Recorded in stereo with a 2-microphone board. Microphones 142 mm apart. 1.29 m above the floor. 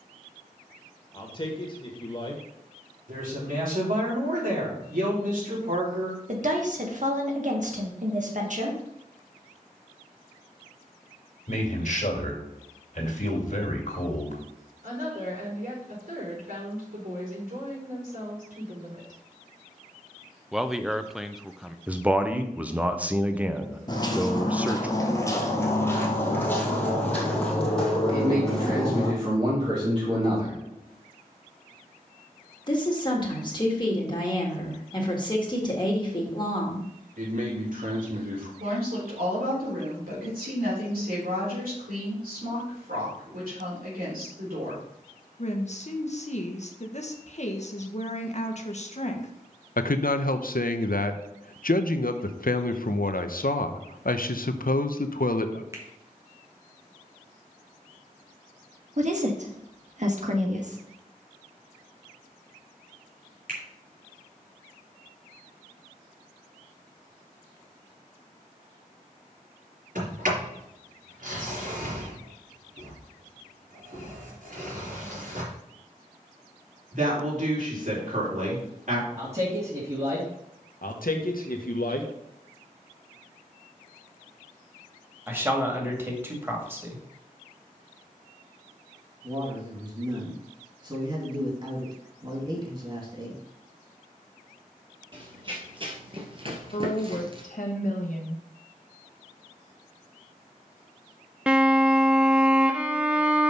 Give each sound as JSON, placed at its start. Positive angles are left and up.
{"t": 1.1, "sound": "a man speaking", "side_deg": 35, "distance_m": 1.8}
{"t": 3.1, "sound": "a man speaking", "side_deg": -70, "distance_m": 3.5}
{"t": 6.3, "sound": "a woman speaking", "side_deg": -60, "distance_m": 1.7}
{"t": 11.5, "sound": "a man speaking", "side_deg": 60, "distance_m": 2.0}
{"t": 14.8, "sound": "a woman speaking", "side_deg": -70, "distance_m": 4.5}
{"t": 20.5, "sound": "a man speaking", "side_deg": -5, "distance_m": 0.5}
{"t": 21.9, "sound": "a man speaking", "side_deg": -10, "distance_m": 0.8}
{"t": 23.9, "sound": "footsteps", "side_deg": 30, "distance_m": 1.4}
{"t": 28.1, "sound": "a man speaking", "side_deg": -40, "distance_m": 2.5}
{"t": 32.7, "sound": "a woman speaking", "side_deg": 35, "distance_m": 1.7}
{"t": 37.2, "sound": "a man speaking", "side_deg": -70, "distance_m": 3.5}
{"t": 38.6, "sound": "a woman speaking", "side_deg": -90, "distance_m": 3.5}
{"t": 45.4, "sound": "a woman speaking", "side_deg": 50, "distance_m": 1.2}
{"t": 49.8, "sound": "a man speaking", "side_deg": 80, "distance_m": 0.7}
{"t": 55.7, "sound": "a finger snap", "side_deg": -20, "distance_m": 1.4}
{"t": 59.0, "sound": "a woman speaking", "side_deg": -55, "distance_m": 1.5}
{"t": 63.5, "sound": "a finger snap", "side_deg": -70, "distance_m": 2.5}
{"t": 70.0, "sound": "a sliding door", "side_deg": -70, "distance_m": 4.5}
{"t": 76.9, "sound": "a woman speaking", "side_deg": -65, "distance_m": 3.5}
{"t": 79.2, "sound": "a man speaking", "side_deg": -45, "distance_m": 2.5}
{"t": 80.8, "sound": "a man speaking", "side_deg": 80, "distance_m": 1.3}
{"t": 85.3, "sound": "a man speaking", "side_deg": -15, "distance_m": 2.0}
{"t": 89.2, "sound": "a man speaking", "side_deg": -30, "distance_m": 2.5}
{"t": 95.1, "sound": "running footsteps", "side_deg": -35, "distance_m": 2.5}
{"t": 96.5, "sound": "a woman speaking", "side_deg": 65, "distance_m": 1.2}
{"t": 101.5, "sound": "a violin", "side_deg": -10, "distance_m": 0.6}